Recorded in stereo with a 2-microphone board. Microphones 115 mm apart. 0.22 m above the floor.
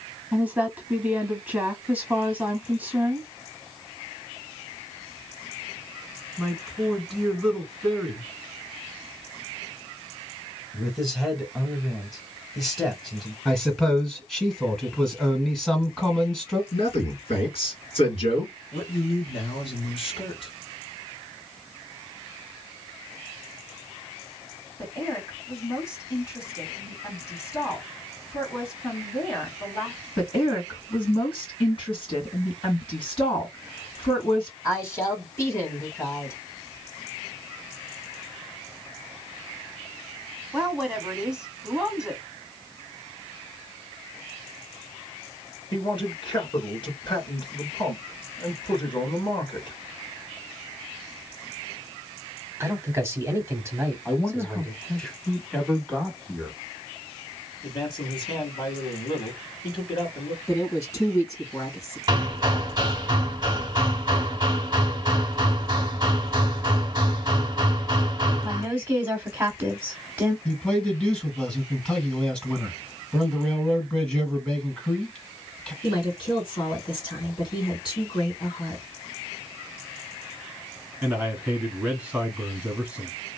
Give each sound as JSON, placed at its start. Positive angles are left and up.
{"t": 0.3, "sound": "a woman speaking", "side_deg": -15, "distance_m": 1.1}
{"t": 6.4, "sound": "a man speaking", "side_deg": 0, "distance_m": 1.8}
{"t": 10.7, "sound": "a man speaking", "side_deg": 0, "distance_m": 1.0}
{"t": 13.4, "sound": "a man speaking", "side_deg": 5, "distance_m": 1.6}
{"t": 16.7, "sound": "a man speaking", "side_deg": 55, "distance_m": 2.5}
{"t": 18.7, "sound": "a man speaking", "side_deg": 55, "distance_m": 2.5}
{"t": 24.8, "sound": "a woman speaking", "side_deg": 30, "distance_m": 1.7}
{"t": 30.2, "sound": "a woman speaking", "side_deg": 50, "distance_m": 2.0}
{"t": 34.6, "sound": "a woman speaking", "side_deg": 20, "distance_m": 1.6}
{"t": 40.5, "sound": "a woman speaking", "side_deg": -5, "distance_m": 1.4}
{"t": 45.7, "sound": "a man speaking", "side_deg": 45, "distance_m": 1.7}
{"t": 52.6, "sound": "a man speaking", "side_deg": -25, "distance_m": 1.0}
{"t": 54.0, "sound": "a man speaking", "side_deg": 10, "distance_m": 1.0}
{"t": 57.6, "sound": "a man speaking", "side_deg": 40, "distance_m": 2.0}
{"t": 60.5, "sound": "a woman speaking", "side_deg": 30, "distance_m": 1.7}
{"t": 62.1, "sound": "hammering", "side_deg": -35, "distance_m": 0.8}
{"t": 68.4, "sound": "a woman speaking", "side_deg": -20, "distance_m": 1.0}
{"t": 70.5, "sound": "a man speaking", "side_deg": 5, "distance_m": 1.6}
{"t": 75.8, "sound": "a woman speaking", "side_deg": 45, "distance_m": 1.9}
{"t": 81.0, "sound": "a man speaking", "side_deg": -5, "distance_m": 1.1}